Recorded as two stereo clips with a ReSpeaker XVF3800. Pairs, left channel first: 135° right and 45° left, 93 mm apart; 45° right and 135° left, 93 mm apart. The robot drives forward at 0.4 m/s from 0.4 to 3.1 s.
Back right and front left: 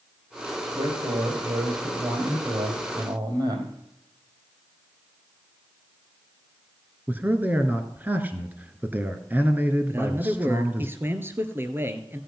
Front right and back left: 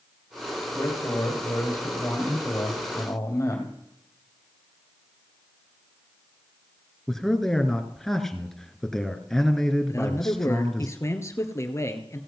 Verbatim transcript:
Therefore, there is but one intellect in all men. With her they are not passionate, but they are animated Without by a another strong word, he swam swiftly away and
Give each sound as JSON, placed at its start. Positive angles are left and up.
{"t": 0.8, "sound": "a man speaking", "azimuth_deg": 5, "distance_m": 4.0}
{"t": 7.1, "sound": "a man speaking", "azimuth_deg": 35, "distance_m": 1.2}
{"t": 9.9, "sound": "a man speaking", "azimuth_deg": -5, "distance_m": 1.4}